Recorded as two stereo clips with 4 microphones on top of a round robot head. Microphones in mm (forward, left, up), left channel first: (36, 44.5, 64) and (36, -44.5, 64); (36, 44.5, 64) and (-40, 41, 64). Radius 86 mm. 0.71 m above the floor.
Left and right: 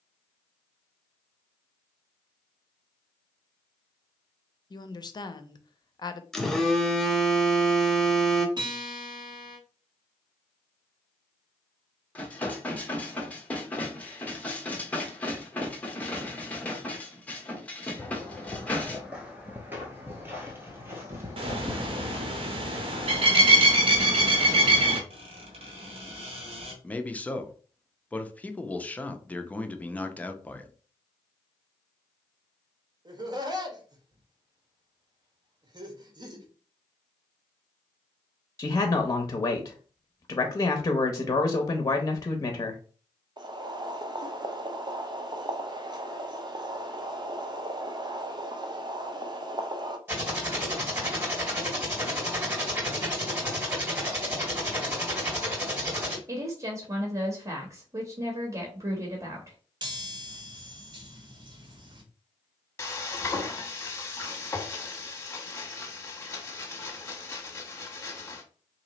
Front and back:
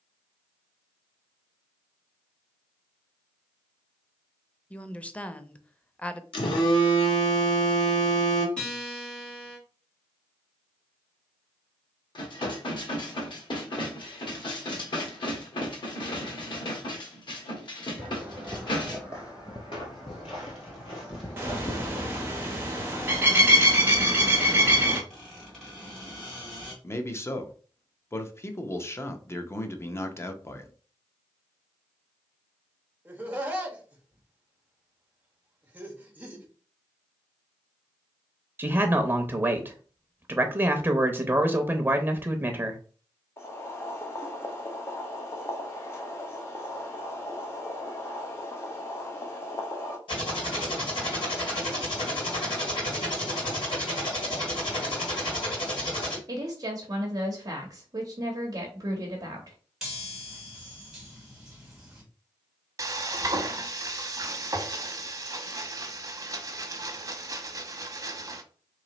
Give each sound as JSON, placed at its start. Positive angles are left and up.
{"t": 4.7, "sound": "a woman speaking", "azimuth_deg": 70, "distance_m": 0.7}
{"t": 6.3, "sound": "a phone buzzing", "azimuth_deg": 5, "distance_m": 0.6}
{"t": 8.6, "sound": "a guitar", "azimuth_deg": -70, "distance_m": 1.8}
{"t": 12.2, "sound": "dishes clattering", "azimuth_deg": 15, "distance_m": 1.3}
{"t": 18.0, "sound": "footsteps", "azimuth_deg": 155, "distance_m": 0.7}
{"t": 21.4, "sound": "a bird", "azimuth_deg": -110, "distance_m": 1.0}
{"t": 25.1, "sound": "a squeak", "azimuth_deg": -80, "distance_m": 1.3}
{"t": 26.8, "sound": "a man speaking", "azimuth_deg": 25, "distance_m": 0.7}
{"t": 33.0, "sound": "laughter", "azimuth_deg": -105, "distance_m": 1.2}
{"t": 38.6, "sound": "a man speaking", "azimuth_deg": 130, "distance_m": 0.6}
{"t": 43.4, "sound": "boiling", "azimuth_deg": -55, "distance_m": 0.8}
{"t": 50.1, "sound": "typing on a keyboard", "azimuth_deg": -25, "distance_m": 2.5}
{"t": 56.3, "sound": "a woman speaking", "azimuth_deg": -140, "distance_m": 0.9}
{"t": 59.8, "sound": "a chime", "azimuth_deg": -95, "distance_m": 1.5}
{"t": 62.8, "sound": "frying", "azimuth_deg": 150, "distance_m": 0.8}